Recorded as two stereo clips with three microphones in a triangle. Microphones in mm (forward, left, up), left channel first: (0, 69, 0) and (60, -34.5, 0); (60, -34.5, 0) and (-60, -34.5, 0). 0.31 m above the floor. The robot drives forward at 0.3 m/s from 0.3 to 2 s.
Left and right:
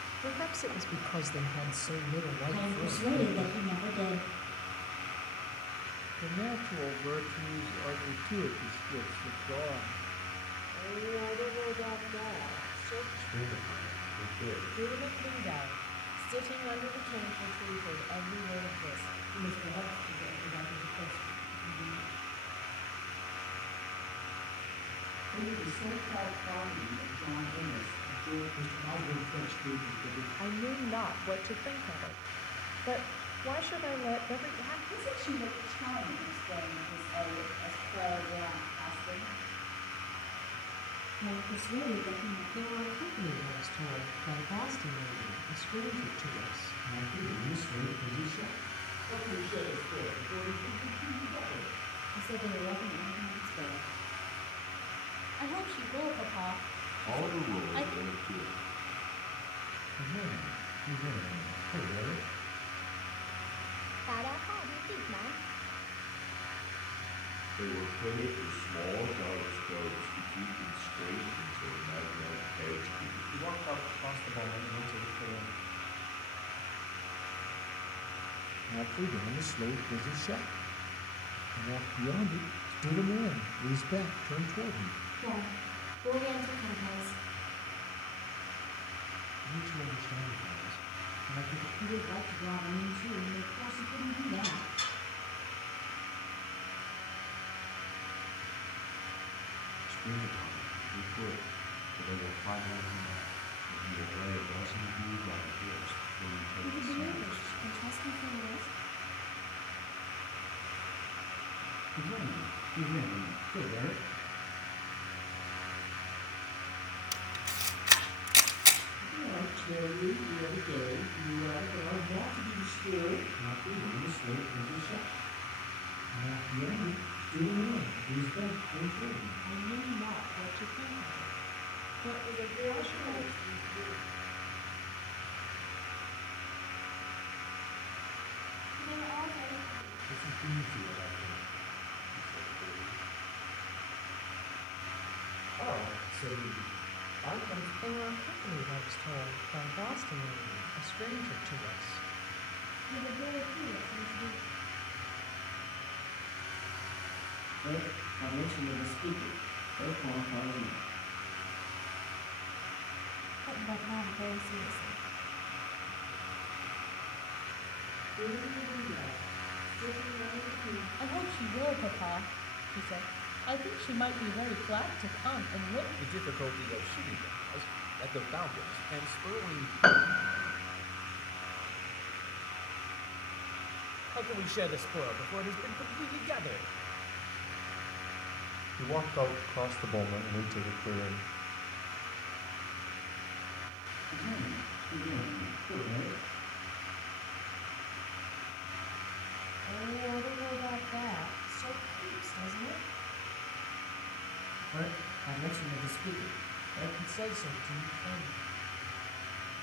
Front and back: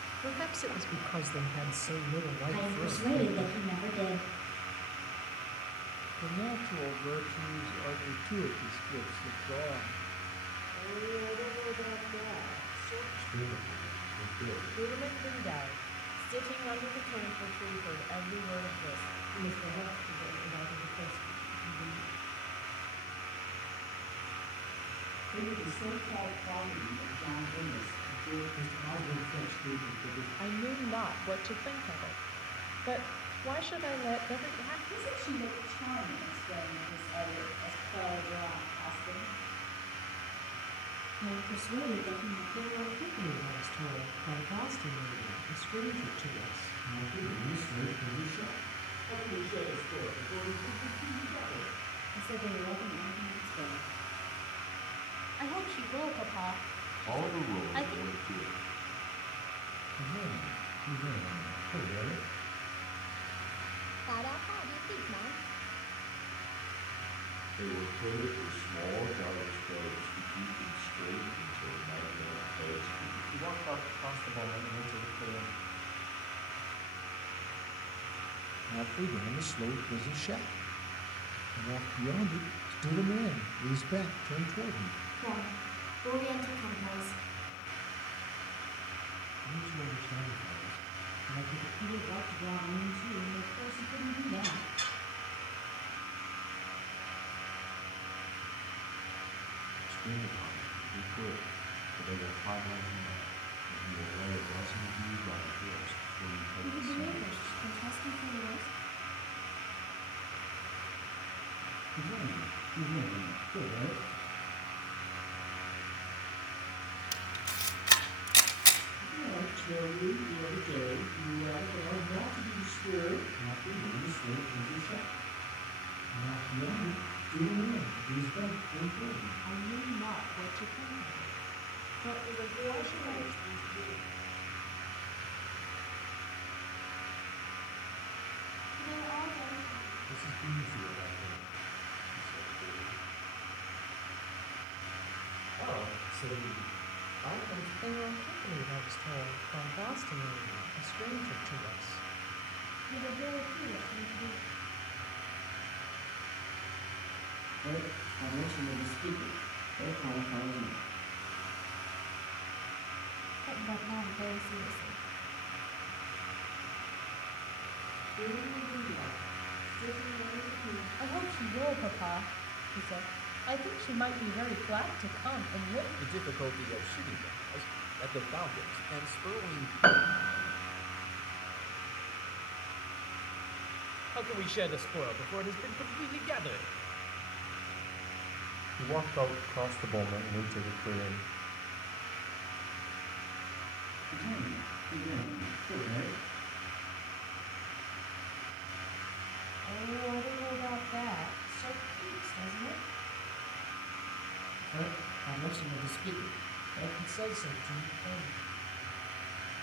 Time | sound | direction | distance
0.2 | a woman speaking | 85° left | 1.0 m
2.5 | a woman speaking | 100° right | 6 m
6.2 | a man speaking | 5° left | 1.0 m
10.7 | a woman speaking | 170° right | 8.5 m
13.2 | a man speaking | 160° right | 5 m
14.8 | a woman speaking | 75° right | 1.3 m
19.3 | a woman speaking | 165° right | 7 m
25.3 | a woman speaking | 70° right | 9 m
28.6 | a man speaking | 75° right | 5 m
30.4 | a woman speaking | 70° left | 1.0 m
34.9 | a woman speaking | 115° right | 7.5 m
41.2 | a woman speaking | 120° left | 4.5 m
42.5 | a woman speaking | 175° left | 3 m
46.9 | a man speaking | 105° right | 4.5 m
49.1 | a man speaking | 55° right | 7.5 m
52.1 | a woman speaking | straight behind | 7.5 m
55.4 | a woman speaking | 100° right | 1.9 m
57.0 | a man speaking | 85° right | 2 m
60.0 | a man speaking | 125° right | 2 m
64.1 | a woman speaking | straight ahead | 1.1 m
67.6 | a man speaking | 150° right | 7 m
73.3 | a man speaking | 125° left | 2 m
78.7 | a man speaking | 95° left | 1.0 m
85.2 | a woman speaking | 90° right | 3.5 m
89.5 | a man speaking | 110° right | 2.5 m
91.8 | a woman speaking | 165° left | 4.5 m
94.3 | a squeak | 150° left | 1.8 m
99.9 | a man speaking | 145° left | 2.5 m
106.6 | a woman speaking | 135° left | 2.5 m
112.0 | a man speaking | 170° right | 3 m
117.1 | a camera shutter | 25° right | 1.3 m
119.0 | a man speaking | 40° right | 9 m
123.4 | a man speaking | 65° right | 10 m
129.4 | a woman speaking | 60° right | 2.5 m
132.2 | a woman speaking | 55° left | 1.4 m
138.8 | a woman speaking | 35° right | 2.5 m
140.1 | a man speaking | 135° right | 3 m
145.6 | a man speaking | 165° right | 8.5 m
147.8 | a woman speaking | 140° right | 1.3 m
152.9 | a woman speaking | 145° left | 2.5 m
157.5 | a man speaking | 150° left | 6 m
163.5 | a woman speaking | 60° left | 1.5 m
168.2 | a woman speaking | 40° right | 3 m
171.0 | a woman speaking | 135° left | 1.6 m
176.0 | a man speaking | 120° right | 1.0 m
179.8 | a piano | 45° left | 0.8 m
184.2 | a man speaking | 75° right | 0.9 m
188.8 | a man speaking | 125° left | 1.0 m
194.1 | a man speaking | 135° left | 3 m
199.6 | a woman speaking | 75° left | 1.9 m
204.6 | a man speaking | straight ahead | 2 m
207.0 | a man speaking | 165° right | 1.8 m